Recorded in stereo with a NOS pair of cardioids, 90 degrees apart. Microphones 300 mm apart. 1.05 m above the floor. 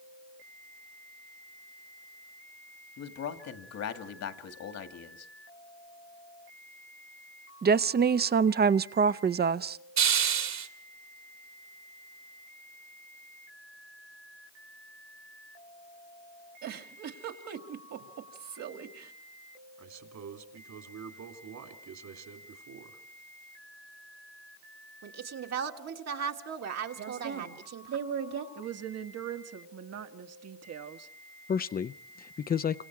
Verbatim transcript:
He was brought then gradually back to his old ideas. Destiny sometimes proffers us I know, silly. I suppose because we were both alike, as I said before. When itching developed, went to the hospital where I was Just told then, I had itching. They were again. It was an endurance of monotonous details. Firstly, because I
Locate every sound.
3.0 s a man speaking: 65° left, 2.5 m
7.6 s a woman speaking: 35° right, 0.6 m
10.0 s a hiss: 65° right, 2.5 m
16.6 s a giggle: 70° right, 1.9 m
19.8 s a man speaking: 65° right, 3 m
25.0 s a woman speaking: 60° right, 1.9 m
27.0 s a woman speaking: 60° right, 2.5 m
28.6 s a woman speaking: 55° right, 1.4 m
31.5 s a man speaking: 30° left, 0.5 m